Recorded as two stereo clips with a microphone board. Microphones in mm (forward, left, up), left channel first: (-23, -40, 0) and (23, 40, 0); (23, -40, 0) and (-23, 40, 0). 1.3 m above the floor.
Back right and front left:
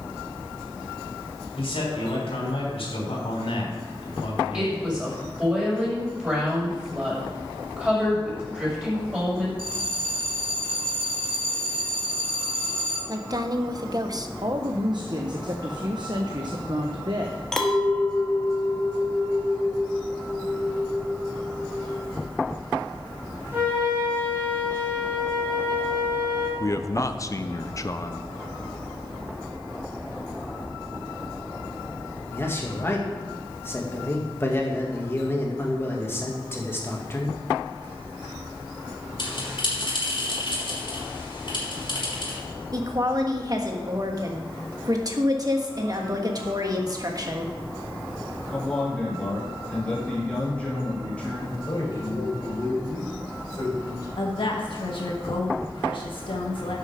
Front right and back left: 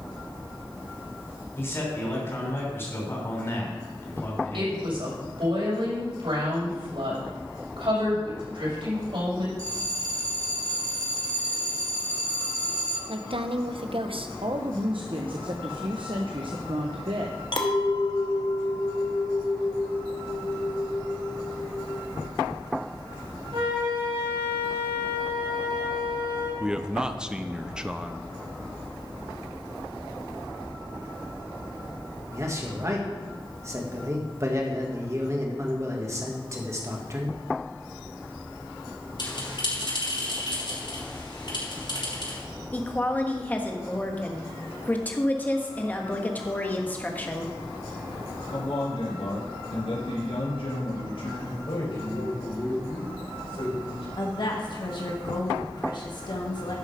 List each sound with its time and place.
1.6 s a man speaking: 120° right, 3 m
4.5 s a woman speaking: 140° left, 6 m
9.6 s a bell: 75° left, 1.7 m
13.1 s a woman speaking: 105° left, 0.9 m
14.4 s a woman speaking: 100° left, 0.9 m
17.5 s a clink: 35° right, 1.3 m
23.5 s a flute: 125° left, 5 m
26.6 s a man speaking: 160° right, 0.7 m
32.3 s a man speaking: 175° left, 2 m
39.2 s a bell: 90° right, 4.5 m
42.7 s a woman speaking: 10° left, 1.4 m
48.5 s a man speaking: 45° right, 2.5 m
51.7 s a man speaking: 70° right, 5 m
54.2 s a woman speaking: 95° right, 1.6 m